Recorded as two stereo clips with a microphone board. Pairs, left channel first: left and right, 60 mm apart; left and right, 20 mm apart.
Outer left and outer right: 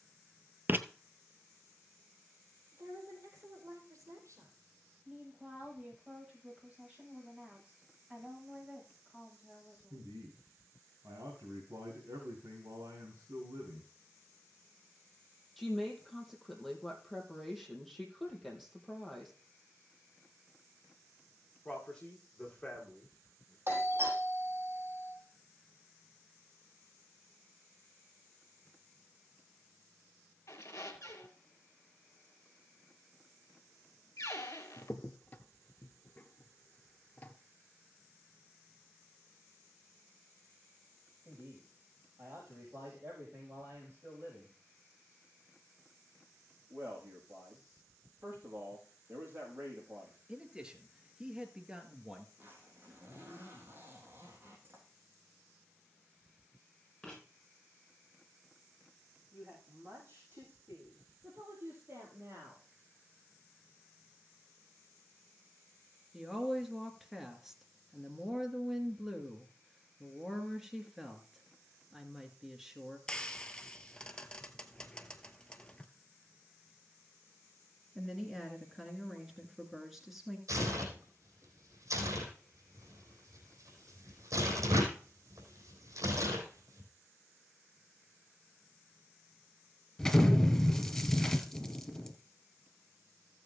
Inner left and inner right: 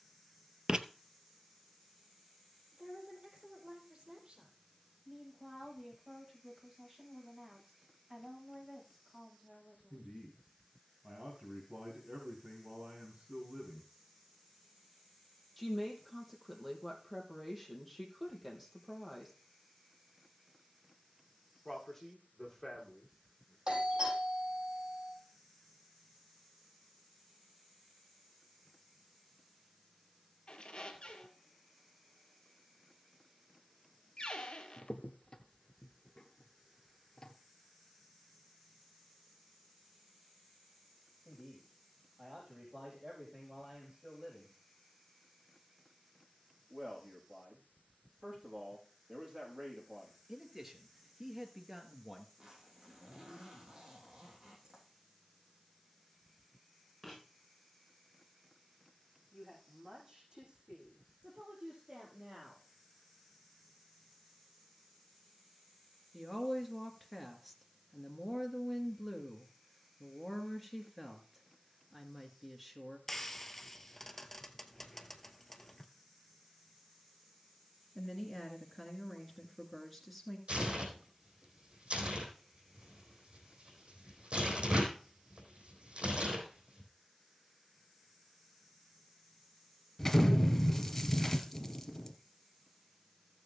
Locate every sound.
0.7 s writing: 35° right (ahead or behind), 0.6 m
2.7 s a woman speaking: 60° right (ahead or behind), 4 m
5.0 s a woman speaking: 10° right (ahead or behind), 9 m
9.9 s a man speaking: 65° right (ahead or behind), 4 m
15.6 s a woman speaking: 5° left (ahead or behind), 3 m
21.6 s a man speaking: 15° left (ahead or behind), 5 m
23.7 s a doorbell: 40° right (ahead or behind), 6.5 m
30.5 s a squeak: 60° left (ahead or behind), 1.1 m
34.8 s a crack: 30° left (ahead or behind), 0.7 m
41.2 s a man speaking: 40° right (ahead or behind), 6.5 m
46.7 s a man speaking: 35° right (ahead or behind), 6.5 m
50.3 s a man speaking: 15° right (ahead or behind), 1.8 m
52.4 s a zipper: 35° right (ahead or behind), 3.5 m
57.0 s writing: 15° left (ahead or behind), 8 m
59.3 s a woman speaking: 40° right (ahead or behind), 6.5 m
61.2 s a woman speaking: 45° right (ahead or behind), 3 m
66.1 s a woman speaking: centre (ahead or behind), 1.7 m
73.1 s frying: 20° left (ahead or behind), 0.8 m
78.0 s a woman speaking: 5° right (ahead or behind), 1.5 m
80.5 s tearing paper: 70° right (ahead or behind), 3.5 m
90.0 s an explosion: 10° left (ahead or behind), 1.2 m